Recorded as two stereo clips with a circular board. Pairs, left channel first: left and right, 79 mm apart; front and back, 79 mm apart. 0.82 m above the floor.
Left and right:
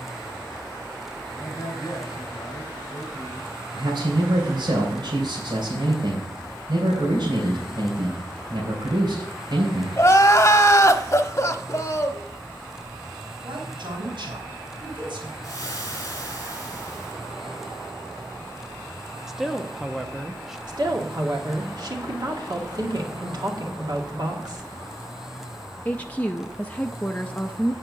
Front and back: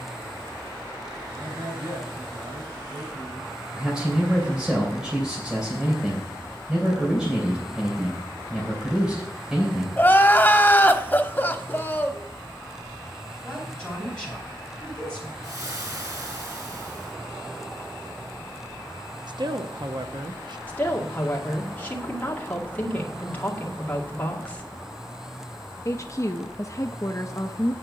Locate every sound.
1.3 s a man speaking: 140° left, 3.5 m
3.7 s a man speaking: 100° right, 3 m
10.0 s crying: 60° left, 0.8 m
13.4 s a man speaking: 90° right, 3.5 m
15.4 s frying: 140° left, 2.5 m
19.3 s a woman speaking: 175° right, 0.9 m
20.7 s a woman speaking: 70° right, 2 m
25.9 s a woman speaking: 30° left, 0.5 m